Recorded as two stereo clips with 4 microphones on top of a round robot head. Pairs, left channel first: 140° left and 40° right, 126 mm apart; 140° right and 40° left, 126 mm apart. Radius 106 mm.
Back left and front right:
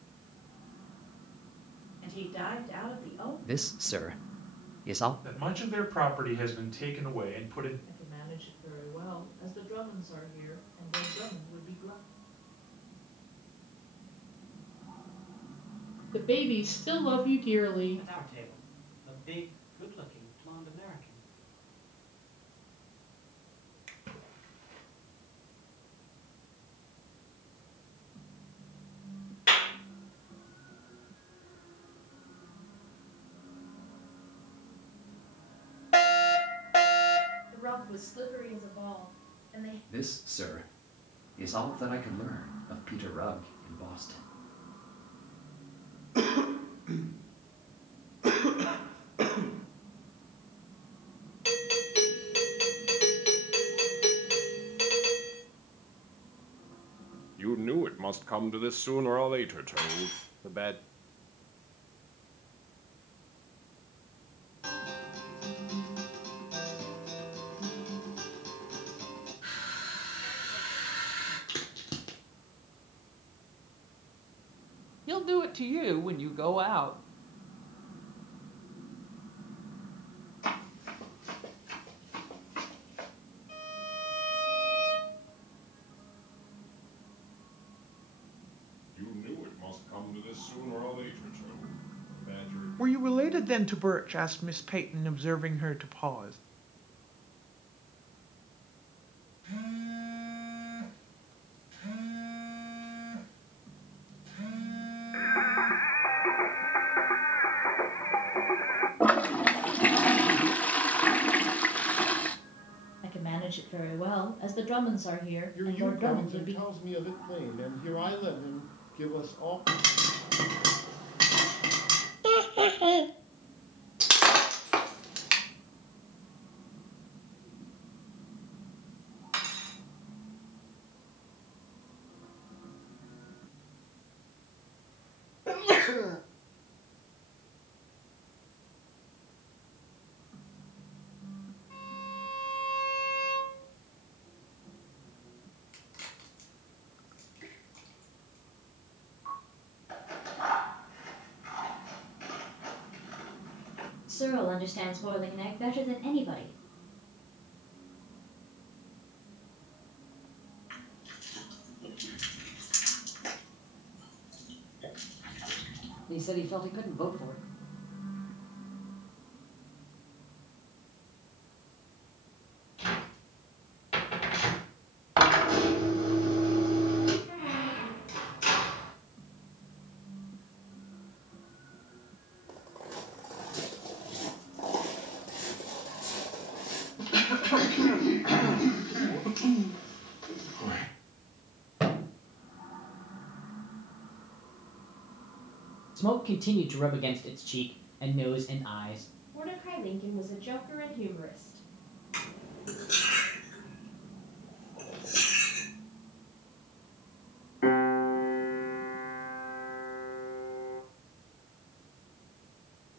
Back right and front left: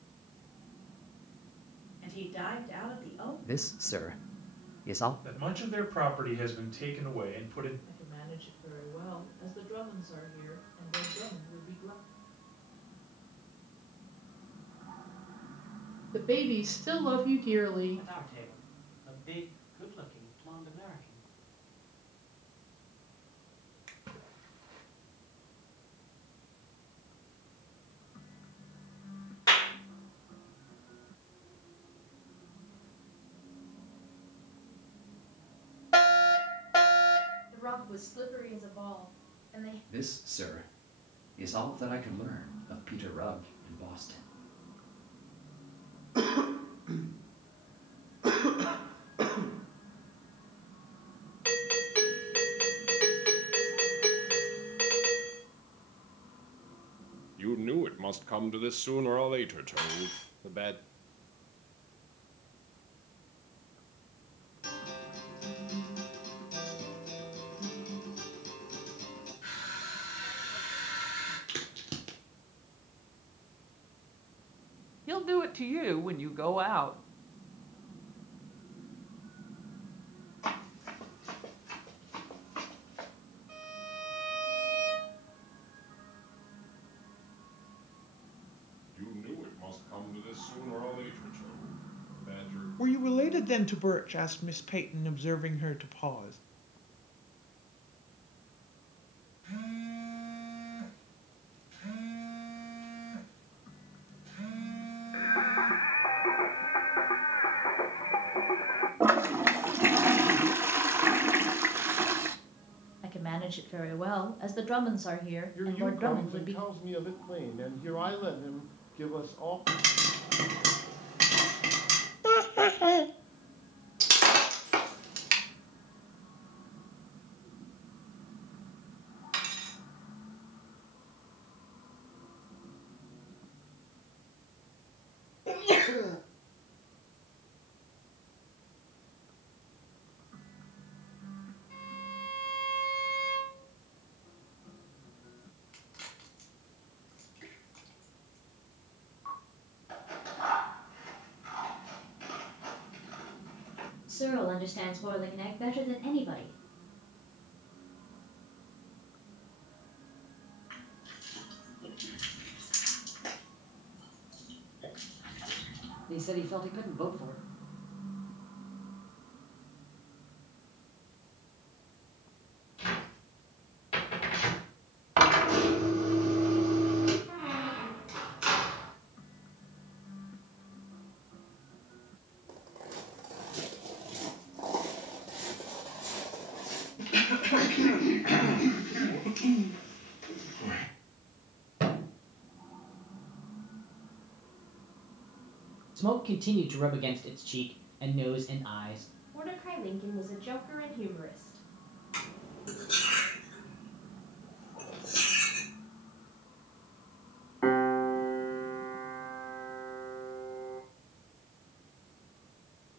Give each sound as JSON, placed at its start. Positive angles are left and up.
{"t": 2.0, "sound": "a woman speaking", "azimuth_deg": -170, "distance_m": 3.0}
{"t": 3.5, "sound": "a man speaking", "azimuth_deg": -125, "distance_m": 0.5}
{"t": 5.2, "sound": "a man speaking", "azimuth_deg": 55, "distance_m": 2.5}
{"t": 7.9, "sound": "a woman speaking", "azimuth_deg": 155, "distance_m": 4.0}
{"t": 10.9, "sound": "cutlery clinking", "azimuth_deg": 40, "distance_m": 1.3}
{"t": 16.1, "sound": "a woman speaking", "azimuth_deg": 105, "distance_m": 1.6}
{"t": 18.0, "sound": "a man speaking", "azimuth_deg": 150, "distance_m": 3.0}
{"t": 23.9, "sound": "a splash", "azimuth_deg": -15, "distance_m": 1.4}
{"t": 29.5, "sound": "a clap", "azimuth_deg": 160, "distance_m": 3.0}
{"t": 35.9, "sound": "a fire alarm", "azimuth_deg": 165, "distance_m": 3.5}
{"t": 37.5, "sound": "a woman speaking", "azimuth_deg": 160, "distance_m": 3.0}
{"t": 39.9, "sound": "a man speaking", "azimuth_deg": 60, "distance_m": 1.7}
{"t": 46.1, "sound": "a cough", "azimuth_deg": -10, "distance_m": 0.7}
{"t": 51.5, "sound": "a doorbell", "azimuth_deg": 150, "distance_m": 1.4}
{"t": 57.4, "sound": "a man speaking", "azimuth_deg": 30, "distance_m": 0.6}
{"t": 59.8, "sound": "cutlery clinking", "azimuth_deg": 160, "distance_m": 3.0}
{"t": 64.6, "sound": "a guitar", "azimuth_deg": -140, "distance_m": 1.5}
{"t": 69.4, "sound": "crushing", "azimuth_deg": -170, "distance_m": 3.5}
{"t": 71.5, "sound": "a crack", "azimuth_deg": 80, "distance_m": 0.8}
{"t": 75.1, "sound": "a woman speaking", "azimuth_deg": -30, "distance_m": 0.8}
{"t": 80.4, "sound": "running footsteps", "azimuth_deg": 155, "distance_m": 2.5}
{"t": 83.5, "sound": "a violin", "azimuth_deg": 125, "distance_m": 1.4}
{"t": 88.9, "sound": "a man speaking", "azimuth_deg": 140, "distance_m": 2.5}
{"t": 92.8, "sound": "a woman speaking", "azimuth_deg": -120, "distance_m": 0.6}
{"t": 99.4, "sound": "a phone buzzing", "azimuth_deg": 5, "distance_m": 1.1}
{"t": 105.1, "sound": "singing", "azimuth_deg": -165, "distance_m": 0.6}
{"t": 109.0, "sound": "a toilet flushing", "azimuth_deg": 80, "distance_m": 0.5}
{"t": 113.0, "sound": "a woman speaking", "azimuth_deg": 135, "distance_m": 1.5}
{"t": 115.5, "sound": "a man speaking", "azimuth_deg": 145, "distance_m": 1.1}
{"t": 119.7, "sound": "a pop", "azimuth_deg": 15, "distance_m": 1.8}
{"t": 122.2, "sound": "laughter", "azimuth_deg": -70, "distance_m": 0.6}
{"t": 124.0, "sound": "breaking glass", "azimuth_deg": 40, "distance_m": 1.3}
{"t": 129.3, "sound": "cutlery clinking", "azimuth_deg": 30, "distance_m": 0.9}
{"t": 135.5, "sound": "a sneeze", "azimuth_deg": -145, "distance_m": 1.1}
{"t": 141.7, "sound": "a violin", "azimuth_deg": -165, "distance_m": 3.5}
{"t": 145.7, "sound": "a crack", "azimuth_deg": 140, "distance_m": 3.0}
{"t": 149.9, "sound": "scissors", "azimuth_deg": 170, "distance_m": 3.5}
{"t": 154.1, "sound": "a woman speaking", "azimuth_deg": 175, "distance_m": 2.5}
{"t": 160.7, "sound": "crushing", "azimuth_deg": 165, "distance_m": 3.0}
{"t": 166.1, "sound": "a man speaking", "azimuth_deg": 85, "distance_m": 1.8}
{"t": 172.8, "sound": "a cupboard door", "azimuth_deg": 180, "distance_m": 3.5}
{"t": 175.2, "sound": "a drill", "azimuth_deg": 15, "distance_m": 2.0}
{"t": 177.3, "sound": "a squeak", "azimuth_deg": 125, "distance_m": 1.2}
{"t": 182.5, "sound": "footsteps", "azimuth_deg": 50, "distance_m": 2.5}
{"t": 187.0, "sound": "throat clearing", "azimuth_deg": -165, "distance_m": 1.5}
{"t": 191.8, "sound": "a thud", "azimuth_deg": 45, "distance_m": 1.5}
{"t": 196.0, "sound": "a man speaking", "azimuth_deg": 85, "distance_m": 1.0}
{"t": 199.3, "sound": "a woman speaking", "azimuth_deg": 140, "distance_m": 1.8}
{"t": 202.1, "sound": "cutlery clinking", "azimuth_deg": 170, "distance_m": 2.5}
{"t": 207.6, "sound": "a piano", "azimuth_deg": 145, "distance_m": 1.3}